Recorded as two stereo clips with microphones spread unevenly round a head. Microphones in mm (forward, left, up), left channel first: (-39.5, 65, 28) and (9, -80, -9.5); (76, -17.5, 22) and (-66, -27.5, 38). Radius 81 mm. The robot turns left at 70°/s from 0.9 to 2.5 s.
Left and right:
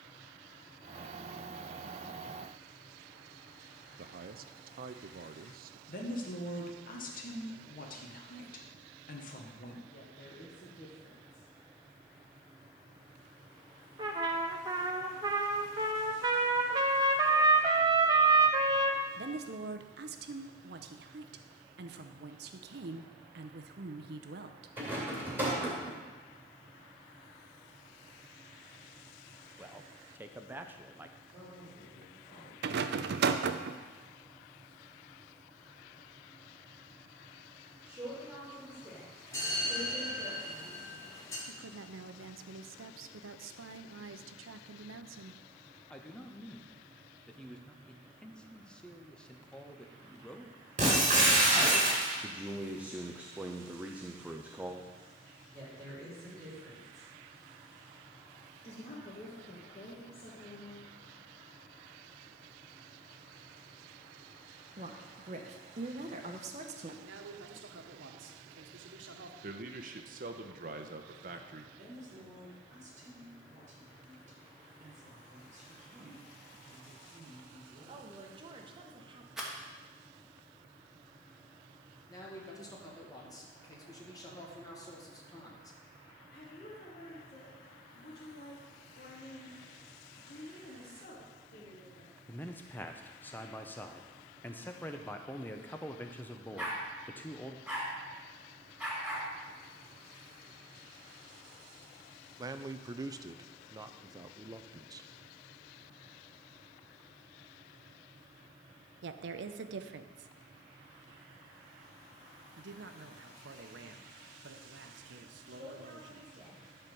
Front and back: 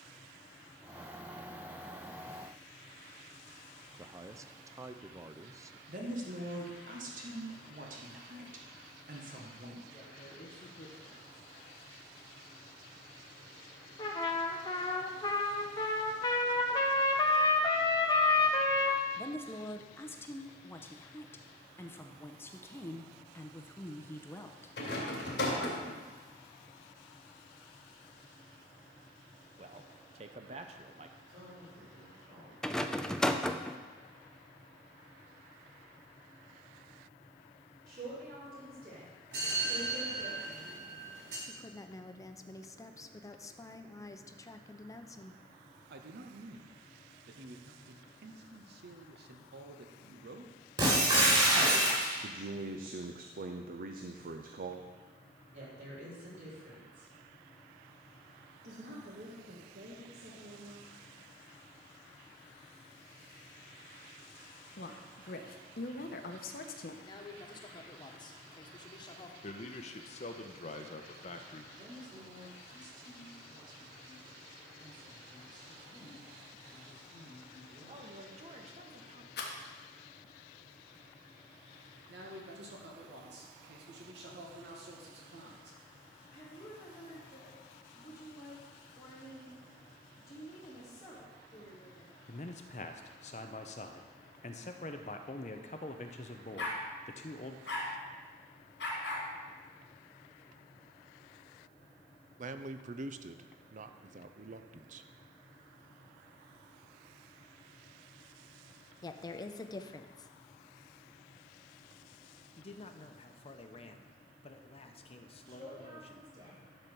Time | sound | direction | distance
4.0 | a man speaking | 105° right | 0.6 m
5.9 | a woman speaking | 145° left | 1.6 m
9.9 | a woman speaking | 55° left | 1.9 m
14.0 | a trumpet | 15° right | 0.8 m
19.2 | a woman speaking | 70° right | 0.7 m
24.8 | a rattle | 15° left | 2.5 m
29.6 | a man speaking | 160° right | 0.6 m
31.3 | a man speaking | 145° right | 5.5 m
32.6 | a rattle | 80° right | 0.5 m
37.9 | a man speaking | 155° right | 3.5 m
39.3 | a bell | 175° left | 3.5 m
41.5 | a woman speaking | 65° right | 0.7 m
45.9 | a man speaking | 165° right | 0.9 m
50.8 | breaking glass | 120° right | 4.5 m
52.2 | a man speaking | 150° right | 0.7 m
55.5 | a woman speaking | 145° right | 5.5 m
58.6 | a woman speaking | 155° left | 1.7 m
64.8 | a woman speaking | 15° right | 1.0 m
67.0 | a man speaking | 60° right | 1.2 m
69.4 | a man speaking | 30° right | 0.8 m
71.7 | a woman speaking | 120° right | 4.5 m
77.9 | a woman speaking | 135° right | 1.4 m
79.4 | a rattle | 15° left | 1.4 m
82.1 | a man speaking | 175° left | 2.5 m
86.3 | a woman speaking | 75° left | 3.5 m
92.3 | a man speaking | 45° left | 0.6 m
96.6 | a dog barking | 20° left | 3 m
102.4 | a man speaking | 145° right | 0.6 m
109.0 | a woman speaking | 60° right | 0.5 m
112.6 | a man speaking | 45° right | 0.8 m
115.5 | a man speaking | 120° right | 4.5 m